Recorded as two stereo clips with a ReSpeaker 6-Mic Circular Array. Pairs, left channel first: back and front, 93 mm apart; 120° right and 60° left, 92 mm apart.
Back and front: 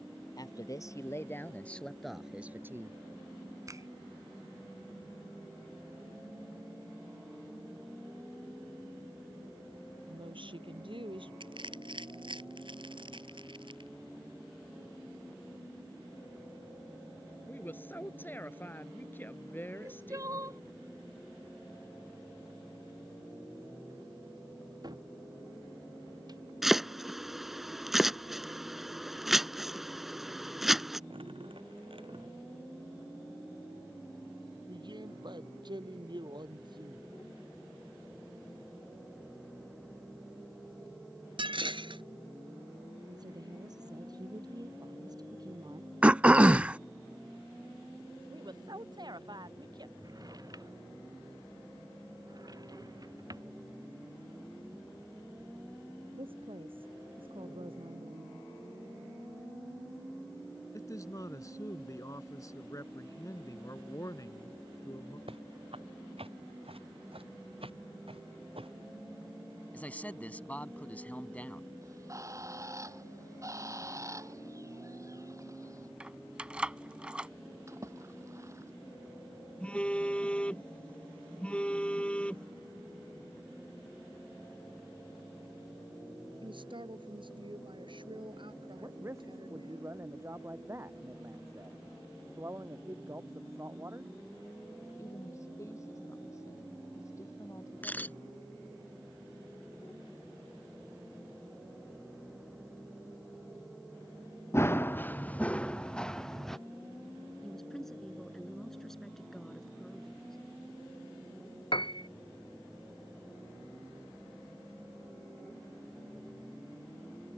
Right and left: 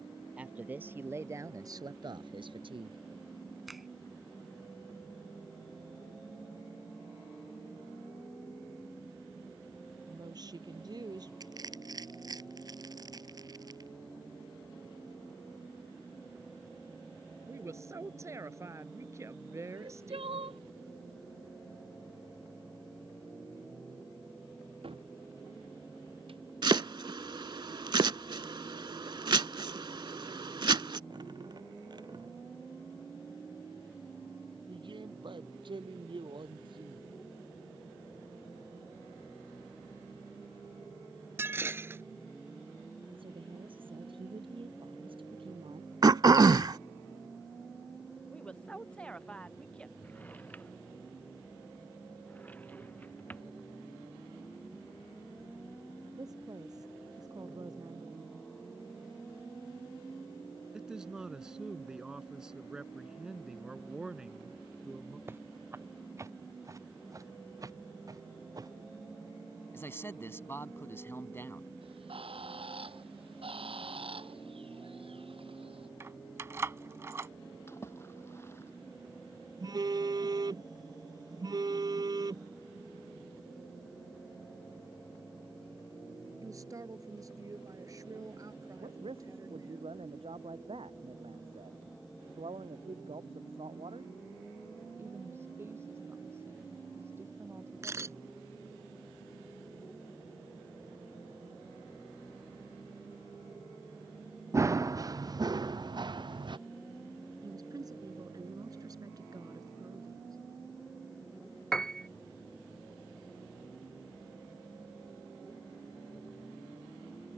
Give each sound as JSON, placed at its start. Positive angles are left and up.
{"t": 0.4, "sound": "a man speaking", "azimuth_deg": 135}
{"t": 3.7, "sound": "a finger snap", "azimuth_deg": -30}
{"t": 10.1, "sound": "a woman speaking", "azimuth_deg": 20}
{"t": 11.4, "sound": "crushing", "azimuth_deg": 20}
{"t": 17.5, "sound": "a woman speaking", "azimuth_deg": 115}
{"t": 19.7, "sound": "crying", "azimuth_deg": 55}
{"t": 24.8, "sound": "a cupboard door", "azimuth_deg": 45}
{"t": 26.6, "sound": "chopping", "azimuth_deg": 85}
{"t": 31.1, "sound": "dripping", "azimuth_deg": 20}
{"t": 34.7, "sound": "a man speaking", "azimuth_deg": 35}
{"t": 41.4, "sound": "dishes clattering", "azimuth_deg": 0}
{"t": 43.1, "sound": "a woman speaking", "azimuth_deg": 40}
{"t": 46.0, "sound": "throat clearing", "azimuth_deg": 70}
{"t": 48.3, "sound": "a woman speaking", "azimuth_deg": -40}
{"t": 50.0, "sound": "a drawer", "azimuth_deg": -45}
{"t": 56.1, "sound": "a woman speaking", "azimuth_deg": 15}
{"t": 60.7, "sound": "a man speaking", "azimuth_deg": 140}
{"t": 65.3, "sound": "footsteps", "azimuth_deg": -5}
{"t": 69.7, "sound": "a man speaking", "azimuth_deg": -130}
{"t": 71.8, "sound": "a bird", "azimuth_deg": 55}
{"t": 76.0, "sound": "keys jangling", "azimuth_deg": 65}
{"t": 77.7, "sound": "a splash", "azimuth_deg": -55}
{"t": 79.6, "sound": "a phone buzzing", "azimuth_deg": 105}
{"t": 86.4, "sound": "a man speaking", "azimuth_deg": 15}
{"t": 88.8, "sound": "a man speaking", "azimuth_deg": 60}
{"t": 95.0, "sound": "a woman speaking", "azimuth_deg": 125}
{"t": 97.8, "sound": "a camera shutter", "azimuth_deg": 110}
{"t": 104.5, "sound": "running footsteps", "azimuth_deg": 120}
{"t": 107.4, "sound": "a woman speaking", "azimuth_deg": 95}
{"t": 111.7, "sound": "a piano", "azimuth_deg": 155}